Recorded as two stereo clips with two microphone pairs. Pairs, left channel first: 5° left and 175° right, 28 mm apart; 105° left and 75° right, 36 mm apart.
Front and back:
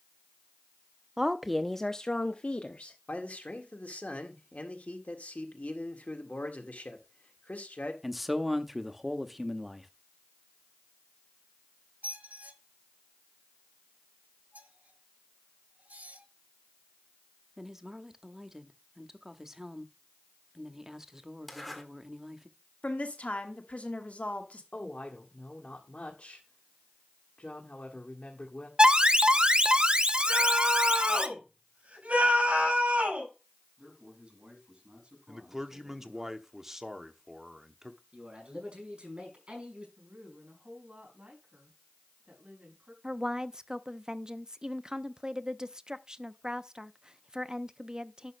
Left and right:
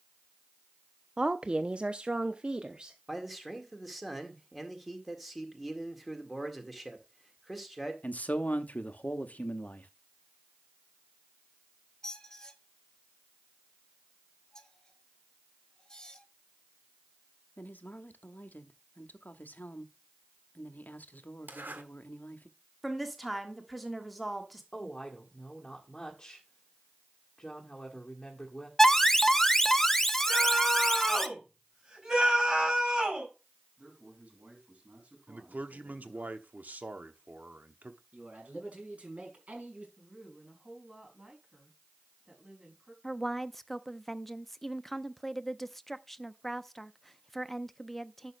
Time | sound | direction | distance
1.2 | a woman speaking | 115° right | 0.6 m
3.1 | a man speaking | 10° left | 1.9 m
8.0 | a man speaking | 95° left | 0.9 m
12.0 | a squeak | 170° left | 1.2 m
17.6 | a woman speaking | 110° left | 0.9 m
21.5 | a zipper | 85° right | 1.6 m
22.8 | a woman speaking | 15° left | 1.6 m
24.7 | a woman speaking | 30° left | 1.8 m
28.8 | an alarm | 170° left | 0.7 m
30.3 | a scream | 145° right | 5.5 m
33.8 | a man speaking | 125° right | 7.5 m
35.3 | a man speaking | 100° right | 1.1 m
38.1 | a man speaking | 125° right | 6 m
40.0 | a woman speaking | 145° right | 5 m
43.0 | a woman speaking | straight behind | 0.5 m